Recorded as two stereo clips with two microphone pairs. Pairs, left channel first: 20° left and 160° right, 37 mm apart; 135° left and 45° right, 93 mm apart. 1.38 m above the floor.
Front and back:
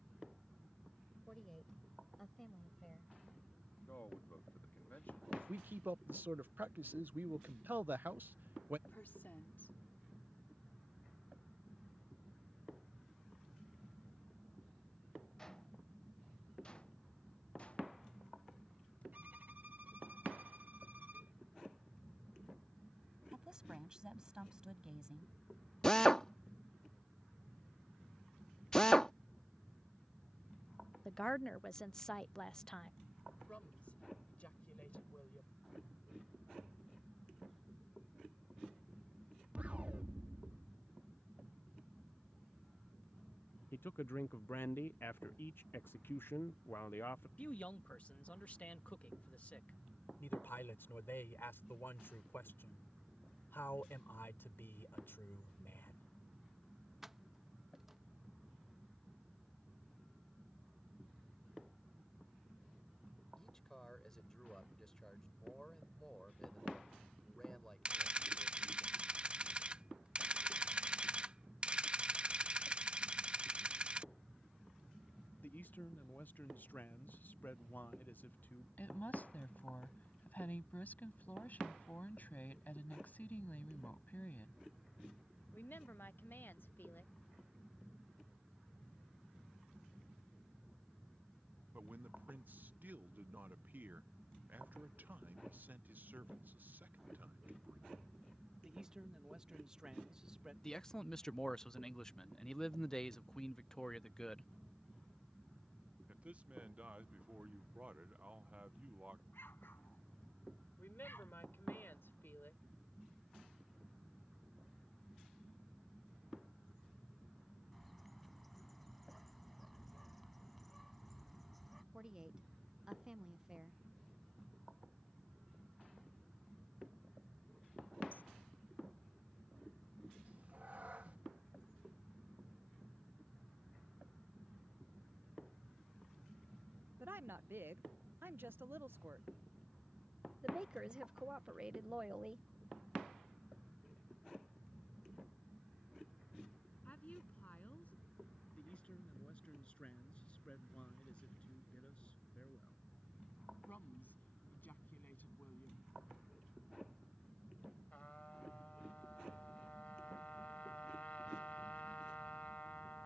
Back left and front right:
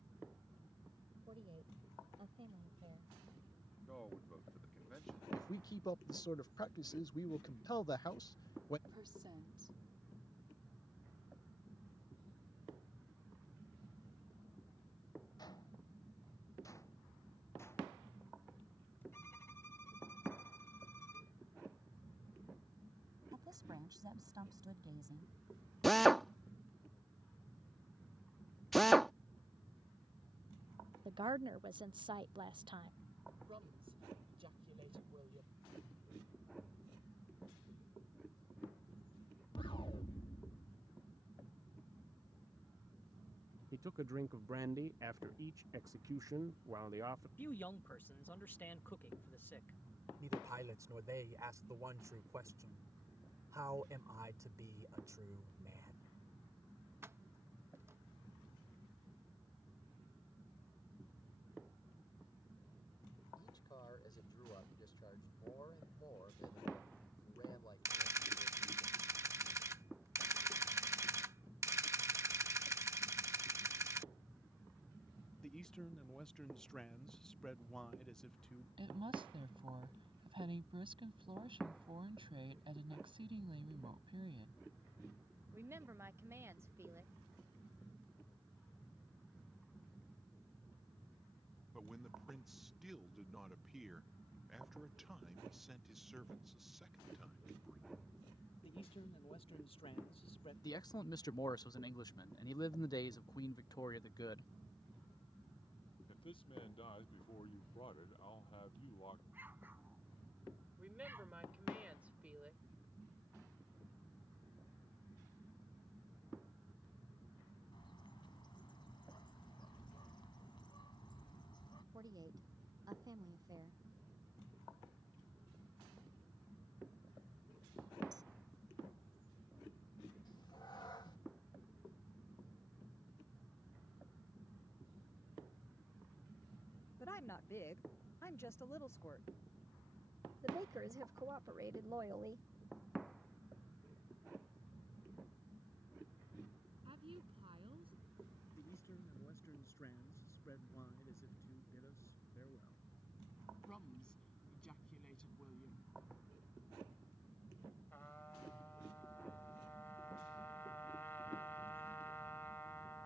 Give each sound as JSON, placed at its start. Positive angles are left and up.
{"t": 1.3, "sound": "a woman speaking", "azimuth_deg": -60}
{"t": 3.9, "sound": "a man speaking", "azimuth_deg": 50}
{"t": 5.3, "sound": "a man speaking", "azimuth_deg": 175}
{"t": 8.9, "sound": "a woman speaking", "azimuth_deg": -10}
{"t": 15.4, "sound": "footsteps", "azimuth_deg": 90}
{"t": 19.1, "sound": "a violin", "azimuth_deg": -170}
{"t": 23.3, "sound": "a woman speaking", "azimuth_deg": -95}
{"t": 25.8, "sound": "a drill", "azimuth_deg": 45}
{"t": 31.1, "sound": "a woman speaking", "azimuth_deg": -55}
{"t": 33.5, "sound": "a woman speaking", "azimuth_deg": -35}
{"t": 39.5, "sound": "an explosion", "azimuth_deg": 150}
{"t": 43.7, "sound": "a man speaking", "azimuth_deg": 5}
{"t": 47.4, "sound": "a man speaking", "azimuth_deg": 65}
{"t": 50.2, "sound": "a man speaking", "azimuth_deg": 10}
{"t": 57.0, "sound": "keys jangling", "azimuth_deg": -80}
{"t": 63.4, "sound": "a man speaking", "azimuth_deg": 90}
{"t": 67.8, "sound": "a camera shutter", "azimuth_deg": -105}
{"t": 75.4, "sound": "a man speaking", "azimuth_deg": 50}
{"t": 78.8, "sound": "a woman speaking", "azimuth_deg": -20}
{"t": 85.5, "sound": "a woman speaking", "azimuth_deg": 15}
{"t": 91.7, "sound": "a man speaking", "azimuth_deg": -135}
{"t": 98.6, "sound": "a man speaking", "azimuth_deg": 125}
{"t": 100.6, "sound": "a man speaking", "azimuth_deg": 90}
{"t": 106.1, "sound": "a man speaking", "azimuth_deg": 150}
{"t": 109.3, "sound": "an explosion", "azimuth_deg": 20}
{"t": 110.8, "sound": "a woman speaking", "azimuth_deg": 30}
{"t": 117.7, "sound": "a bird", "azimuth_deg": 105}
{"t": 121.9, "sound": "a woman speaking", "azimuth_deg": -90}
{"t": 128.1, "sound": "a bird", "azimuth_deg": -5}
{"t": 130.2, "sound": "a cat meowing", "azimuth_deg": 160}
{"t": 137.0, "sound": "a woman speaking", "azimuth_deg": -165}
{"t": 140.4, "sound": "a woman speaking", "azimuth_deg": -100}
{"t": 146.8, "sound": "a woman speaking", "azimuth_deg": -30}
{"t": 148.5, "sound": "a man speaking", "azimuth_deg": 75}
{"t": 153.7, "sound": "a woman speaking", "azimuth_deg": 55}
{"t": 157.9, "sound": "a trumpet", "azimuth_deg": 65}